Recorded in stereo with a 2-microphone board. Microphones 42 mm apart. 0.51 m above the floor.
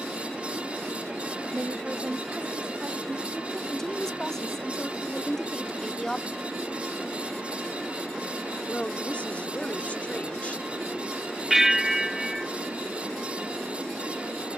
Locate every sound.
1.5 s a woman speaking: 35° right (ahead or behind)
3.7 s a woman speaking: 15° left (ahead or behind)
8.6 s a woman speaking: 35° left (ahead or behind)
11.5 s a bell: 10° right (ahead or behind)